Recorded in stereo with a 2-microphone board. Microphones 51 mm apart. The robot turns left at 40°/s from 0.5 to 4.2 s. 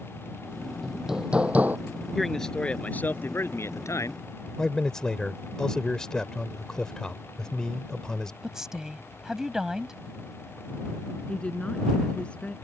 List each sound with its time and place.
0.8 s hammering: straight ahead; by 1.8 s 35° right
2.1 s a man speaking: straight behind; by 4.2 s 95° left
4.6 s a man speaking: 15° left (ahead or behind)
8.4 s a woman speaking: 10° right (ahead or behind)
11.3 s a woman speaking: 20° left (ahead or behind)